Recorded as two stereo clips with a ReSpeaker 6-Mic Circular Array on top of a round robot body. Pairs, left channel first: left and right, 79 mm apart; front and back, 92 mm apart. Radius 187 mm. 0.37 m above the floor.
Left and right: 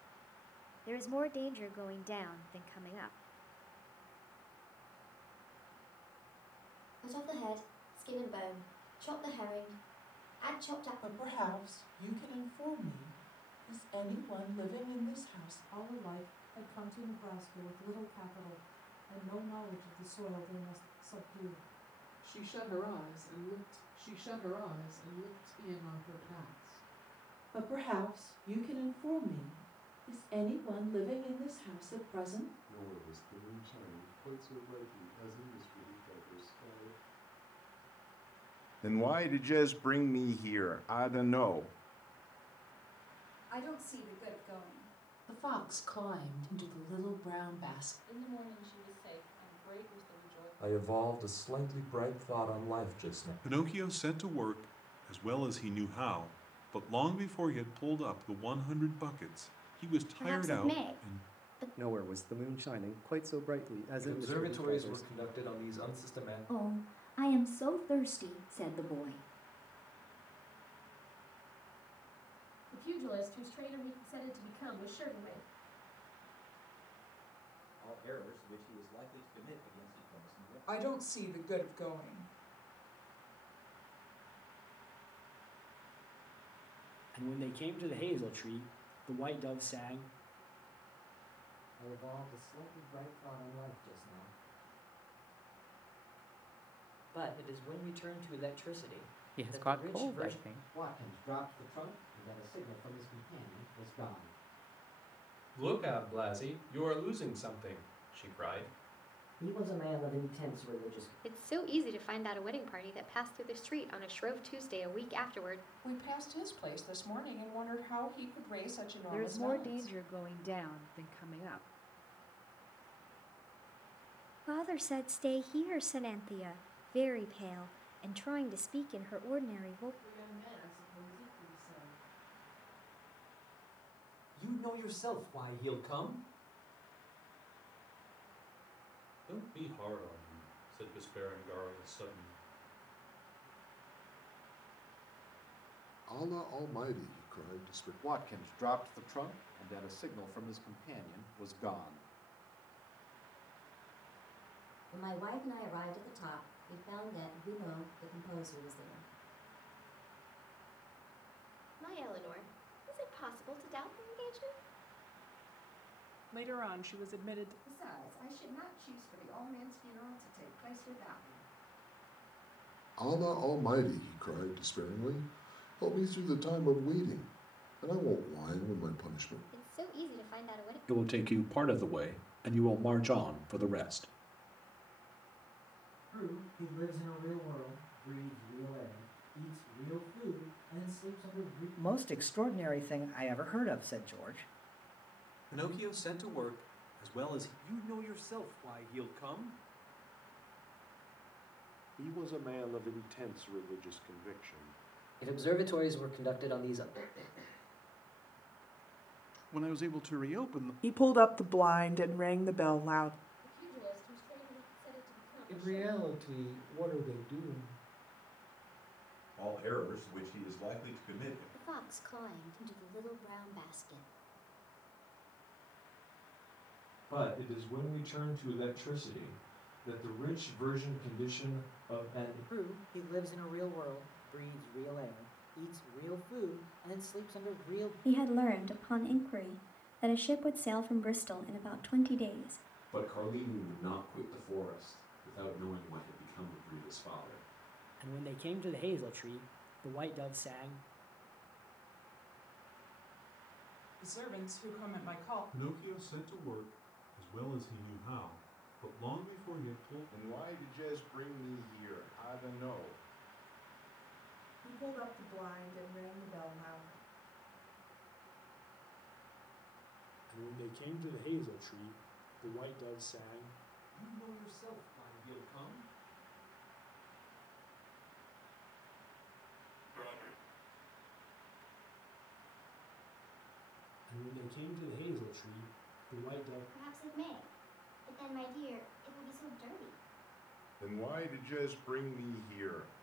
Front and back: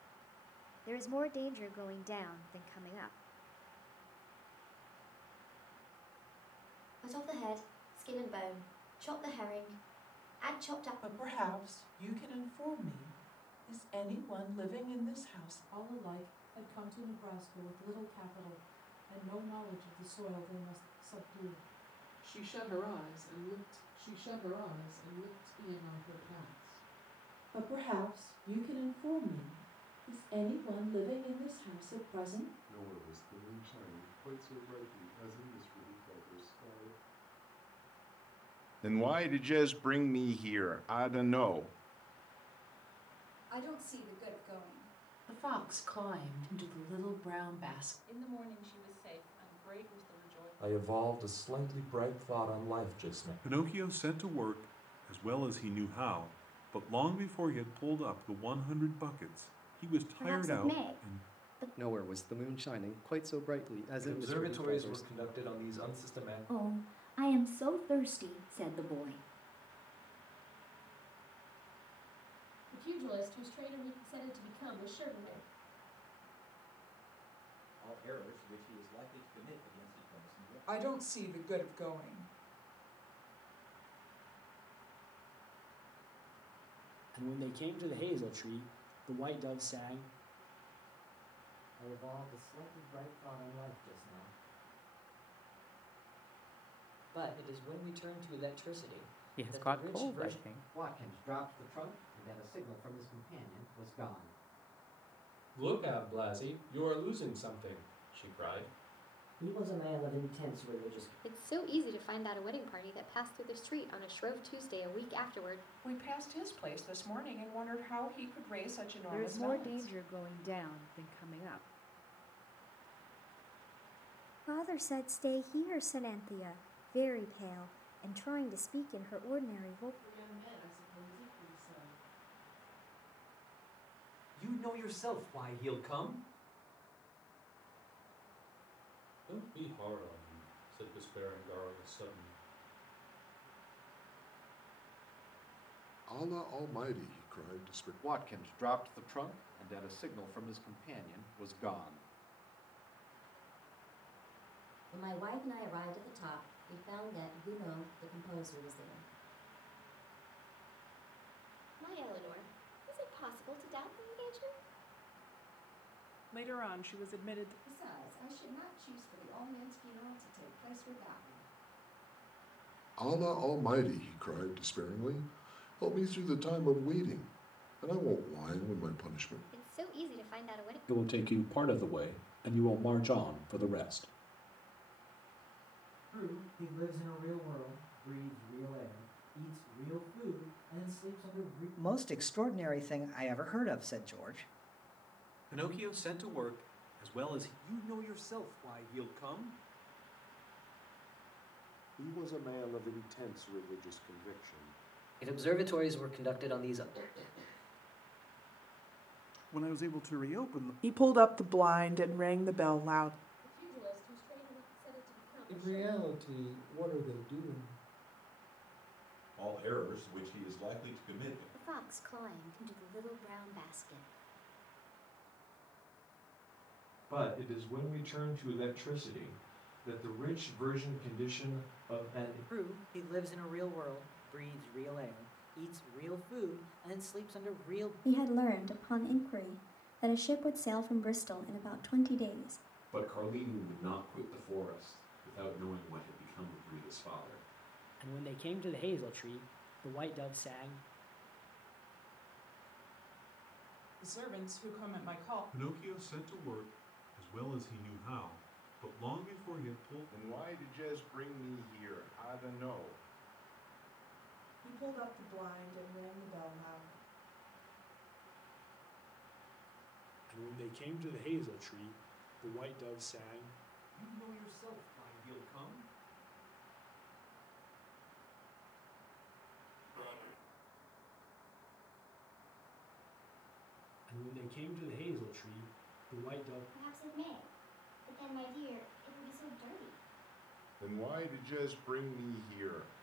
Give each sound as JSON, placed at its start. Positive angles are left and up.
{"t": 0.9, "sound": "a woman speaking", "azimuth_deg": 45, "distance_m": 0.9}
{"t": 7.0, "sound": "a woman speaking", "azimuth_deg": 100, "distance_m": 4.0}
{"t": 11.0, "sound": "a woman speaking", "azimuth_deg": 85, "distance_m": 3.5}
{"t": 15.7, "sound": "a woman speaking", "azimuth_deg": 145, "distance_m": 5.5}
{"t": 22.2, "sound": "a woman speaking", "azimuth_deg": 85, "distance_m": 2.5}
{"t": 23.9, "sound": "a woman speaking", "azimuth_deg": -160, "distance_m": 4.5}
{"t": 27.5, "sound": "a woman speaking", "azimuth_deg": -170, "distance_m": 2.5}
{"t": 32.7, "sound": "a man speaking", "azimuth_deg": 105, "distance_m": 5.5}
{"t": 38.8, "sound": "a man speaking", "azimuth_deg": 105, "distance_m": 0.9}
{"t": 43.5, "sound": "a woman speaking", "azimuth_deg": 145, "distance_m": 6.0}
{"t": 45.3, "sound": "a woman speaking", "azimuth_deg": 110, "distance_m": 3.5}
{"t": 48.1, "sound": "a woman speaking", "azimuth_deg": 95, "distance_m": 4.5}
{"t": 50.6, "sound": "a man speaking", "azimuth_deg": 135, "distance_m": 3.5}
{"t": 53.4, "sound": "a man speaking", "azimuth_deg": -175, "distance_m": 1.0}
{"t": 60.2, "sound": "a woman speaking", "azimuth_deg": 175, "distance_m": 1.4}
{"t": 61.8, "sound": "a man speaking", "azimuth_deg": -80, "distance_m": 1.0}
{"t": 64.0, "sound": "a man speaking", "azimuth_deg": 125, "distance_m": 3.0}
{"t": 66.5, "sound": "a woman speaking", "azimuth_deg": 125, "distance_m": 1.6}
{"t": 72.7, "sound": "a woman speaking", "azimuth_deg": 150, "distance_m": 6.5}
{"t": 77.8, "sound": "a man speaking", "azimuth_deg": 125, "distance_m": 6.5}
{"t": 80.7, "sound": "a woman speaking", "azimuth_deg": 125, "distance_m": 4.0}
{"t": 87.1, "sound": "a man speaking", "azimuth_deg": 155, "distance_m": 1.8}
{"t": 91.8, "sound": "a man speaking", "azimuth_deg": 115, "distance_m": 5.5}
{"t": 97.1, "sound": "a man speaking", "azimuth_deg": 150, "distance_m": 3.0}
{"t": 99.4, "sound": "a man speaking", "azimuth_deg": -45, "distance_m": 0.8}
{"t": 100.7, "sound": "a man speaking", "azimuth_deg": 105, "distance_m": 5.0}
{"t": 105.5, "sound": "a woman speaking", "azimuth_deg": -175, "distance_m": 5.0}
{"t": 109.4, "sound": "a man speaking", "azimuth_deg": 155, "distance_m": 6.0}
{"t": 111.2, "sound": "a woman speaking", "azimuth_deg": 15, "distance_m": 1.4}
{"t": 115.8, "sound": "a woman speaking", "azimuth_deg": 75, "distance_m": 3.0}
{"t": 119.1, "sound": "a woman speaking", "azimuth_deg": 45, "distance_m": 0.9}
{"t": 124.5, "sound": "a woman speaking", "azimuth_deg": -15, "distance_m": 0.8}
{"t": 130.0, "sound": "a woman speaking", "azimuth_deg": 155, "distance_m": 6.0}
{"t": 134.4, "sound": "a man speaking", "azimuth_deg": 95, "distance_m": 3.5}
{"t": 139.3, "sound": "a man speaking", "azimuth_deg": -170, "distance_m": 3.5}
{"t": 146.1, "sound": "a man speaking", "azimuth_deg": 80, "distance_m": 1.3}
{"t": 148.0, "sound": "a man speaking", "azimuth_deg": 75, "distance_m": 1.6}
{"t": 154.9, "sound": "a woman speaking", "azimuth_deg": 135, "distance_m": 5.5}
{"t": 161.8, "sound": "a woman speaking", "azimuth_deg": 170, "distance_m": 2.5}
{"t": 166.3, "sound": "a woman speaking", "azimuth_deg": -60, "distance_m": 1.2}
{"t": 167.7, "sound": "a woman speaking", "azimuth_deg": 160, "distance_m": 7.5}
{"t": 173.0, "sound": "a man speaking", "azimuth_deg": 80, "distance_m": 1.7}
{"t": 179.5, "sound": "a woman speaking", "azimuth_deg": 95, "distance_m": 2.5}
{"t": 180.9, "sound": "a man speaking", "azimuth_deg": 0, "distance_m": 1.1}
{"t": 186.1, "sound": "a man speaking", "azimuth_deg": 130, "distance_m": 3.5}
{"t": 191.8, "sound": "a man speaking", "azimuth_deg": 70, "distance_m": 1.2}
{"t": 195.5, "sound": "a man speaking", "azimuth_deg": 110, "distance_m": 2.0}
{"t": 197.6, "sound": "a man speaking", "azimuth_deg": -140, "distance_m": 1.8}
{"t": 202.0, "sound": "a man speaking", "azimuth_deg": -20, "distance_m": 1.4}
{"t": 205.2, "sound": "a man speaking", "azimuth_deg": 90, "distance_m": 2.5}
{"t": 206.9, "sound": "throat clearing", "azimuth_deg": 155, "distance_m": 2.5}
{"t": 209.5, "sound": "a man speaking", "azimuth_deg": -20, "distance_m": 0.8}
{"t": 210.8, "sound": "a woman speaking", "azimuth_deg": 130, "distance_m": 0.9}
{"t": 213.4, "sound": "a woman speaking", "azimuth_deg": 125, "distance_m": 7.0}
{"t": 215.5, "sound": "a man speaking", "azimuth_deg": -160, "distance_m": 2.0}
{"t": 219.4, "sound": "a man speaking", "azimuth_deg": 140, "distance_m": 6.5}
{"t": 221.5, "sound": "a woman speaking", "azimuth_deg": 115, "distance_m": 1.9}
{"t": 227.1, "sound": "a man speaking", "azimuth_deg": 110, "distance_m": 4.0}
{"t": 232.5, "sound": "a man speaking", "azimuth_deg": 95, "distance_m": 1.5}
{"t": 238.1, "sound": "a woman speaking", "azimuth_deg": 30, "distance_m": 1.8}
{"t": 242.9, "sound": "a man speaking", "azimuth_deg": 120, "distance_m": 5.0}
{"t": 248.0, "sound": "a man speaking", "azimuth_deg": -55, "distance_m": 1.0}
{"t": 254.0, "sound": "a woman speaking", "azimuth_deg": 135, "distance_m": 3.0}
{"t": 255.5, "sound": "a man speaking", "azimuth_deg": 85, "distance_m": 7.5}
{"t": 260.1, "sound": "a man speaking", "azimuth_deg": 110, "distance_m": 4.5}
{"t": 264.6, "sound": "a woman speaking", "azimuth_deg": 155, "distance_m": 6.0}
{"t": 270.3, "sound": "a man speaking", "azimuth_deg": 90, "distance_m": 1.5}
{"t": 273.9, "sound": "a man speaking", "azimuth_deg": 110, "distance_m": 5.5}
{"t": 279.9, "sound": "a man speaking", "azimuth_deg": 160, "distance_m": 6.5}
{"t": 284.1, "sound": "a man speaking", "azimuth_deg": 80, "distance_m": 4.5}
{"t": 286.7, "sound": "a woman speaking", "azimuth_deg": 175, "distance_m": 7.0}
{"t": 290.8, "sound": "a man speaking", "azimuth_deg": 145, "distance_m": 2.0}